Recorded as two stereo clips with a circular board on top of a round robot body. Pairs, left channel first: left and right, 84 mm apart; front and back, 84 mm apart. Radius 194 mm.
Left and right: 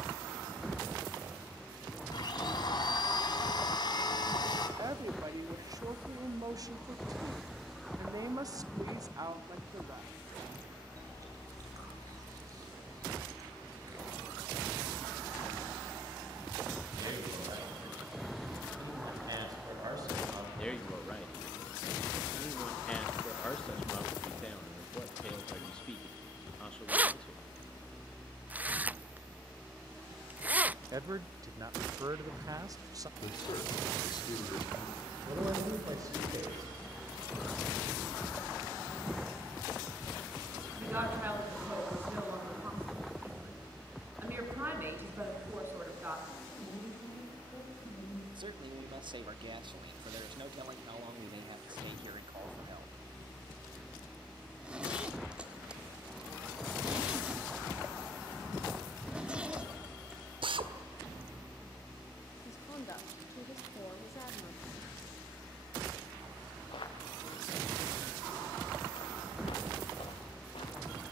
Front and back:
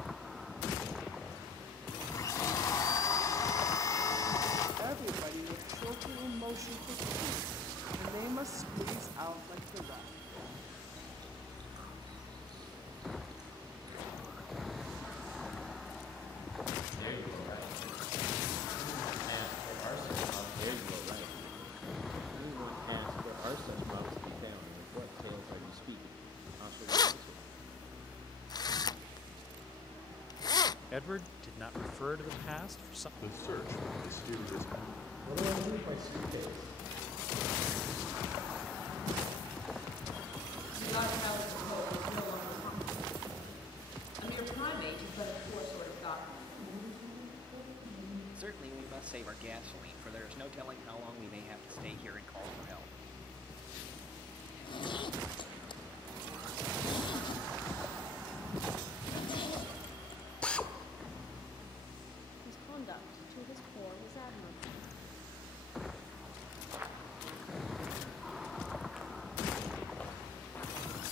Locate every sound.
2.1 s a blender: 50° left, 3 m
4.8 s a woman speaking: 135° right, 1.7 m
11.0 s chewing: 140° right, 9 m
17.0 s a man speaking: 45° right, 7 m
20.6 s a man speaking: 165° left, 1.6 m
26.9 s keys jangling: 25° right, 0.5 m
30.9 s a man speaking: 90° right, 0.6 m
33.2 s a man speaking: 60° left, 2.5 m
35.3 s a man speaking: 140° right, 4.5 m
40.8 s a woman speaking: 25° right, 7.5 m
46.3 s a woman speaking: 160° left, 5.5 m
48.4 s a man speaking: 105° right, 1.6 m
54.5 s a zipper: 15° right, 2 m
60.4 s a drill: 80° right, 1.8 m
62.5 s a woman speaking: 40° left, 2 m
66.7 s footsteps: 115° left, 6.5 m; by 70.9 s 65° left, 4.5 m